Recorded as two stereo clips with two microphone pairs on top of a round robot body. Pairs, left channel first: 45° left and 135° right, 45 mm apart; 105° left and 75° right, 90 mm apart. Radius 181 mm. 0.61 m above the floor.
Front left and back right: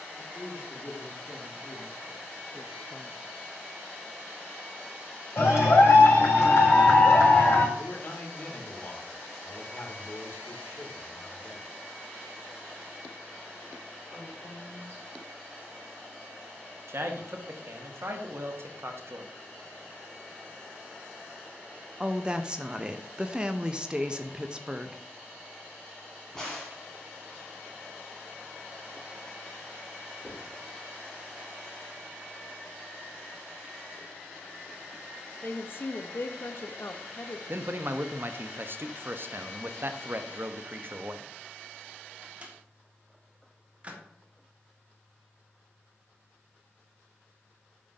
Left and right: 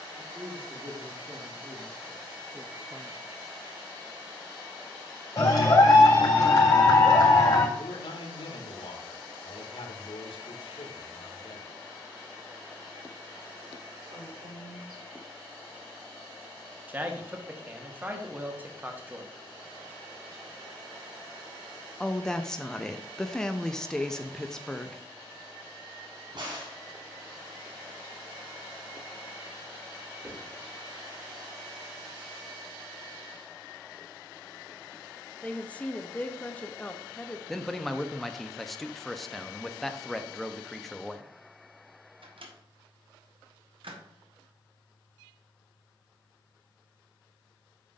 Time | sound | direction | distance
0.2 | a man speaking | 20° right | 1.9 m
5.4 | a clap | 55° left | 3.5 m
7.8 | a man speaking | 85° left | 2 m
14.1 | a woman speaking | 100° right | 4 m
16.9 | a man speaking | 145° right | 1.5 m
22.0 | a woman speaking | 175° left | 0.8 m
26.3 | a crack | 35° right | 1.9 m
30.2 | writing | 35° right | 4 m
35.4 | a woman speaking | 35° left | 1.0 m
37.5 | a man speaking | 170° right | 0.8 m
42.2 | a microwave | 75° right | 1.5 m